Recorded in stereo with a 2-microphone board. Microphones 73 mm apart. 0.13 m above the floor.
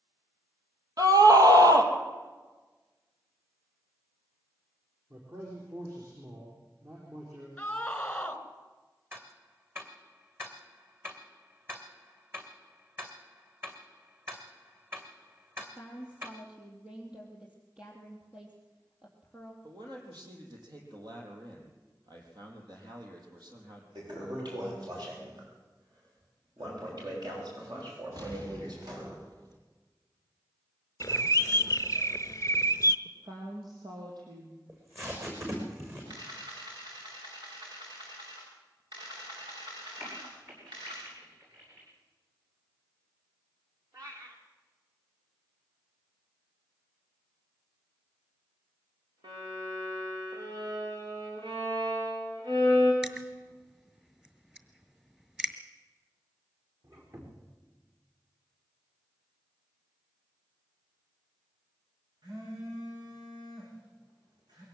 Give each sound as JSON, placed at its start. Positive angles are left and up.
{"t": 1.0, "sound": "a scream", "side_deg": -55, "distance_m": 3.0}
{"t": 5.1, "sound": "a man speaking", "side_deg": -55, "distance_m": 4.5}
{"t": 7.6, "sound": "a scream", "side_deg": 15, "distance_m": 2.0}
{"t": 9.1, "sound": "ticking", "side_deg": -35, "distance_m": 2.5}
{"t": 15.6, "sound": "a woman speaking", "side_deg": -15, "distance_m": 3.0}
{"t": 19.6, "sound": "a man speaking", "side_deg": -70, "distance_m": 5.0}
{"t": 23.9, "sound": "a toilet flushing", "side_deg": -70, "distance_m": 9.5}
{"t": 28.2, "sound": "an explosion", "side_deg": -65, "distance_m": 3.0}
{"t": 31.0, "sound": "a bird", "side_deg": 50, "distance_m": 0.6}
{"t": 33.0, "sound": "a woman speaking", "side_deg": -70, "distance_m": 3.5}
{"t": 34.7, "sound": "tape being pulled", "side_deg": -45, "distance_m": 6.5}
{"t": 36.1, "sound": "a camera shutter", "side_deg": -75, "distance_m": 7.0}
{"t": 40.0, "sound": "a crack", "side_deg": -50, "distance_m": 9.5}
{"t": 43.9, "sound": "a cat meowing", "side_deg": -55, "distance_m": 4.0}
{"t": 49.2, "sound": "a violin", "side_deg": -85, "distance_m": 7.5}
{"t": 53.0, "sound": "crushing", "side_deg": -10, "distance_m": 2.0}
{"t": 56.8, "sound": "a squeak", "side_deg": -55, "distance_m": 5.5}
{"t": 62.2, "sound": "a phone buzzing", "side_deg": -70, "distance_m": 8.0}